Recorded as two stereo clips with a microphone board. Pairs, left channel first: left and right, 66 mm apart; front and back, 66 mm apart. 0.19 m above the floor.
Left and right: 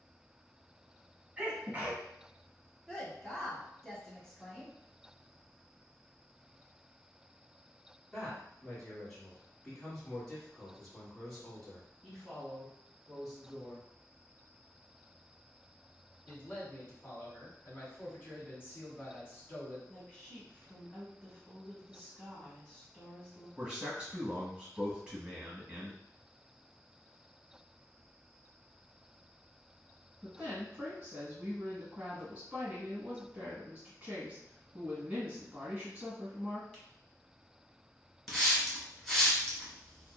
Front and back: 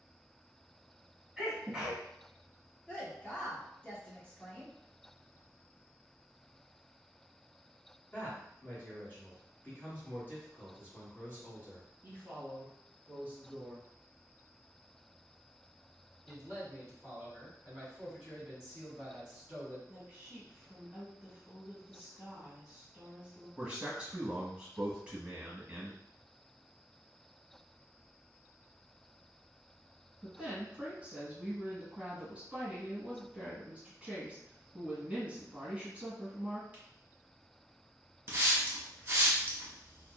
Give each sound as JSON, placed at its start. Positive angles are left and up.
{"t": 1.4, "sound": "a sneeze", "azimuth_deg": -120, "distance_m": 1.1}
{"t": 2.9, "sound": "a woman speaking", "azimuth_deg": 30, "distance_m": 1.1}
{"t": 8.1, "sound": "a man speaking", "azimuth_deg": 20, "distance_m": 1.3}
{"t": 12.0, "sound": "a woman speaking", "azimuth_deg": 175, "distance_m": 1.7}
{"t": 16.3, "sound": "a man speaking", "azimuth_deg": 110, "distance_m": 1.8}
{"t": 19.9, "sound": "a woman speaking", "azimuth_deg": 130, "distance_m": 1.2}
{"t": 23.6, "sound": "a man speaking", "azimuth_deg": -135, "distance_m": 1.0}
{"t": 30.2, "sound": "a woman speaking", "azimuth_deg": -125, "distance_m": 1.2}
{"t": 36.7, "sound": "a finger snap", "azimuth_deg": 155, "distance_m": 1.1}
{"t": 38.3, "sound": "a hiss", "azimuth_deg": 170, "distance_m": 1.0}